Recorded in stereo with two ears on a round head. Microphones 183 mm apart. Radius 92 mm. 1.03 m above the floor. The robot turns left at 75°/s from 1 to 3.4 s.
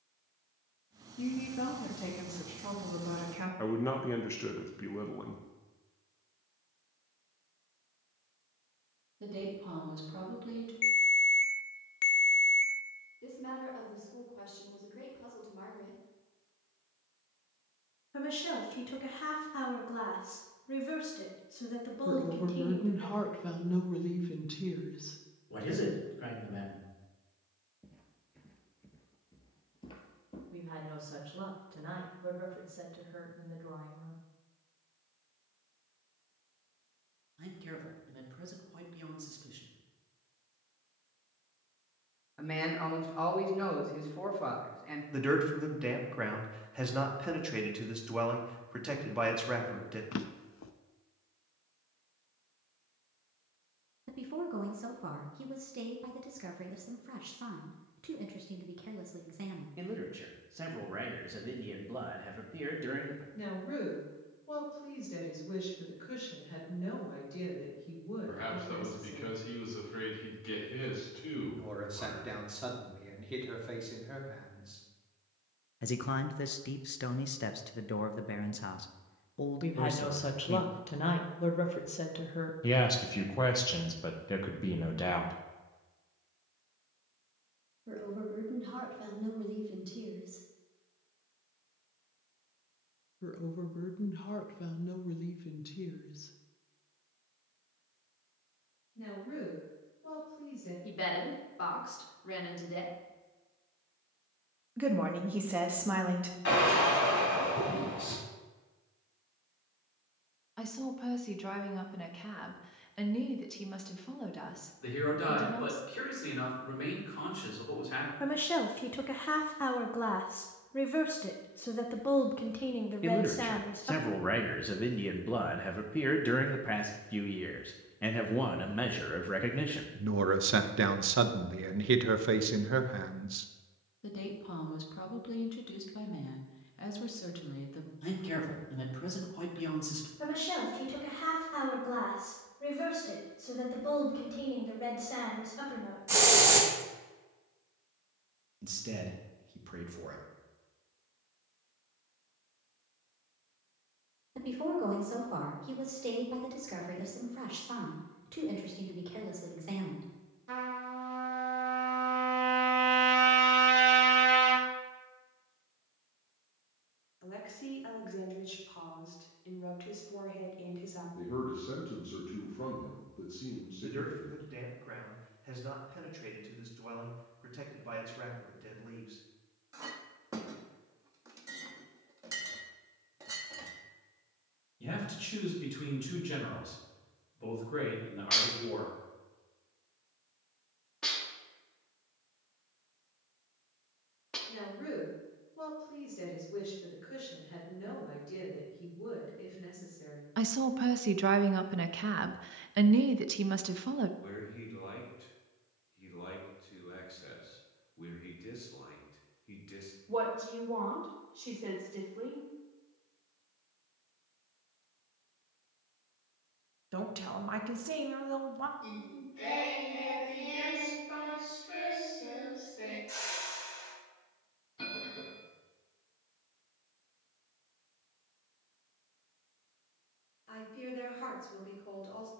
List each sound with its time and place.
1.2 s a woman speaking: 85° left, 2.0 m; by 3.5 s 85° right, 2.0 m
3.6 s a man speaking: 15° left (ahead or behind), 0.6 m
9.2 s a woman speaking: 50° right (ahead or behind), 2.5 m
10.8 s a ringtone: 55° left (ahead or behind), 0.8 m
13.2 s a woman speaking: 60° left (ahead or behind), 3 m
18.1 s a woman speaking: 65° left (ahead or behind), 1.9 m
22.1 s a woman speaking: 5° left (ahead or behind), 1.2 m
25.5 s a man speaking: 80° left, 4 m
27.8 s footsteps: 5° right (ahead or behind), 1.2 m; by 30.4 s 25° left (ahead or behind), 1.4 m
30.5 s a woman speaking: 60° right (ahead or behind), 1.3 m
37.4 s a woman speaking: 55° right (ahead or behind), 1.7 m
42.4 s a man speaking: 5° left (ahead or behind), 1.8 m
45.1 s a man speaking: 5° right (ahead or behind), 1.5 m
50.1 s a drawer: 75° left (ahead or behind), 0.5 m
54.1 s a woman speaking: 45° right (ahead or behind), 0.9 m
59.8 s a man speaking: 15° right (ahead or behind), 1.4 m
63.3 s a woman speaking: 40° left (ahead or behind), 4.5 m
68.3 s a man speaking: 70° left (ahead or behind), 4 m
71.5 s a man speaking: 5° right (ahead or behind), 2.0 m
75.8 s a man speaking: 55° left (ahead or behind), 0.6 m
79.6 s a woman speaking: 35° left (ahead or behind), 0.9 m
82.6 s a man speaking: 20° left (ahead or behind), 0.8 m
87.9 s a woman speaking: 30° right (ahead or behind), 2.5 m
93.2 s a woman speaking: 50° left (ahead or behind), 0.7 m
99.0 s a woman speaking: 90° left, 4 m
100.8 s a woman speaking: 80° left, 2.5 m
104.8 s a woman speaking: 10° right (ahead or behind), 1.3 m
106.5 s a drill: 60° left (ahead or behind), 4 m
110.6 s a woman speaking: centre (ahead or behind), 1.2 m
114.8 s a man speaking: 75° left (ahead or behind), 3.5 m
118.2 s a woman speaking: 10° left (ahead or behind), 0.7 m
123.0 s a man speaking: 10° left (ahead or behind), 0.9 m
129.9 s a man speaking: 65° right (ahead or behind), 0.6 m
134.0 s a woman speaking: 70° left (ahead or behind), 1.3 m
138.0 s a woman speaking: 35° left (ahead or behind), 1.9 m
140.2 s a woman speaking: 35° left (ahead or behind), 4 m
146.1 s a hiss: 15° right (ahead or behind), 1.3 m
148.6 s a man speaking: 40° right (ahead or behind), 1.2 m
154.3 s a woman speaking: 30° right (ahead or behind), 3 m
160.5 s a trumpet: 60° right (ahead or behind), 1.8 m
167.2 s a woman speaking: 65° left (ahead or behind), 2.5 m
171.2 s a man speaking: 40° left (ahead or behind), 1.2 m
173.8 s a man speaking: 55° right (ahead or behind), 2 m
179.7 s a clink: 15° right (ahead or behind), 0.8 m
184.8 s a man speaking: 35° left (ahead or behind), 3.5 m
188.3 s dishes clattering: 5° left (ahead or behind), 1.3 m
194.5 s a woman speaking: 80° left, 4 m
200.4 s a woman speaking: 55° right (ahead or behind), 0.6 m
204.2 s a man speaking: 50° left (ahead or behind), 1.9 m
210.1 s a woman speaking: 30° right (ahead or behind), 3 m
216.9 s a woman speaking: 70° right (ahead or behind), 1.2 m
218.8 s singing: 70° left (ahead or behind), 4.5 m
223.1 s a whoosh: 15° left (ahead or behind), 2 m
224.8 s a bell: 25° left (ahead or behind), 2.5 m
230.5 s a woman speaking: 45° left (ahead or behind), 3.5 m